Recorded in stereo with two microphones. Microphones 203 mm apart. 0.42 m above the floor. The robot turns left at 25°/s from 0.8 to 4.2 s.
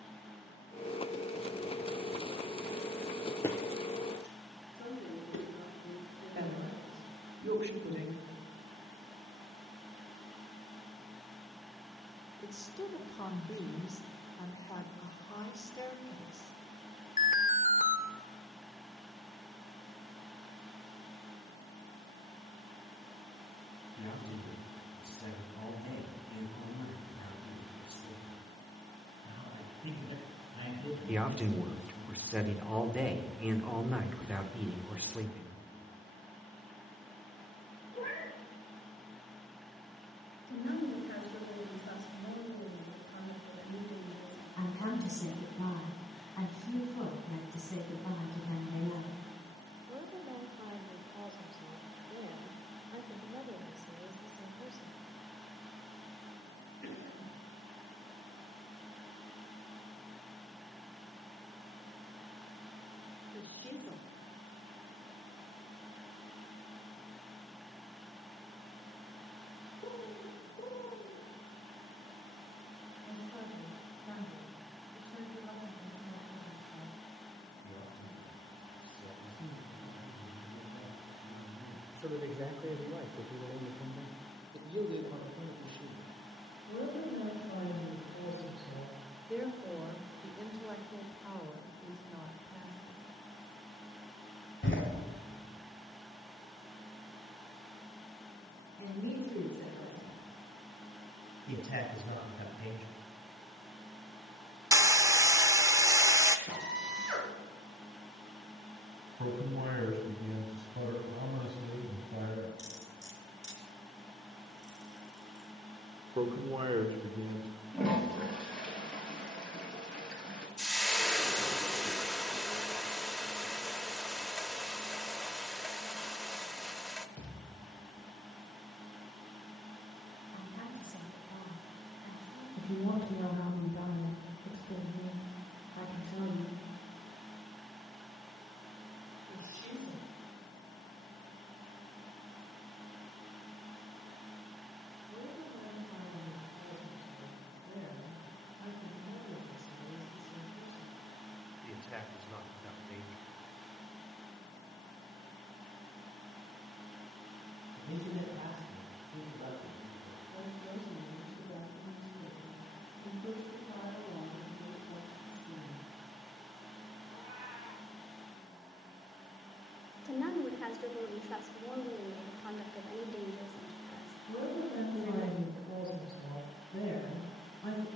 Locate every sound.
3.4 s footsteps: 10° left (ahead or behind), 0.8 m; by 5.5 s 70° left (ahead or behind), 1.9 m
4.8 s a woman speaking: 75° left (ahead or behind), 3 m
6.3 s a woman speaking: 60° right (ahead or behind), 1.6 m
12.4 s a woman speaking: 20° left (ahead or behind), 0.9 m
17.2 s an alarm: 40° left (ahead or behind), 0.6 m
24.0 s a man speaking: 25° left (ahead or behind), 2.5 m
29.2 s a man speaking: 30° right (ahead or behind), 4 m
31.1 s a man speaking: 5° right (ahead or behind), 0.8 m
37.9 s a cat meowing: 25° left (ahead or behind), 4 m
40.5 s a woman speaking: 65° left (ahead or behind), 2 m
44.6 s a woman speaking: 20° left (ahead or behind), 4 m
49.9 s a woman speaking: 20° right (ahead or behind), 1.0 m
56.8 s a cough: 60° left (ahead or behind), 2.0 m
63.3 s a woman speaking: 5° left (ahead or behind), 0.8 m
69.8 s a bird: 35° left (ahead or behind), 1.3 m
73.0 s a woman speaking: 5° left (ahead or behind), 3 m
77.6 s a man speaking: 25° left (ahead or behind), 4 m
79.2 s a man speaking: 25° left (ahead or behind), 4 m
81.9 s a man speaking: 15° right (ahead or behind), 1.1 m
84.5 s a man speaking: 25° right (ahead or behind), 1.4 m
86.7 s a woman speaking: 55° left (ahead or behind), 2.5 m
89.3 s a woman speaking: centre (ahead or behind), 1.1 m
94.6 s a door slam: 70° left (ahead or behind), 2.5 m
98.8 s a woman speaking: 10° left (ahead or behind), 5 m
101.5 s a man speaking: 50° left (ahead or behind), 2.5 m
104.7 s hammering: 15° right (ahead or behind), 0.6 m
106.5 s a drill: 5° right (ahead or behind), 2.5 m
109.2 s a man speaking: 55° right (ahead or behind), 2 m
112.6 s cutlery clinking: 80° left, 3 m
116.2 s a man speaking: 25° right (ahead or behind), 0.8 m
117.7 s a toilet flushing: 5° left (ahead or behind), 2 m
120.6 s frying: 5° left (ahead or behind), 0.7 m
127.2 s a thud: 10° left (ahead or behind), 5 m
130.3 s a woman speaking: 40° left (ahead or behind), 1.8 m
132.6 s a woman speaking: 50° left (ahead or behind), 1.4 m
139.3 s a woman speaking: 40° right (ahead or behind), 2 m
145.1 s a woman speaking: 15° left (ahead or behind), 4 m
151.6 s a man speaking: 5° left (ahead or behind), 0.8 m
157.8 s a man speaking: 35° right (ahead or behind), 2.5 m
160.3 s a woman speaking: 30° left (ahead or behind), 3 m
167.1 s a cat meowing: 15° right (ahead or behind), 4 m
170.1 s a woman speaking: 5° left (ahead or behind), 1.0 m
174.3 s a woman speaking: 25° left (ahead or behind), 4 m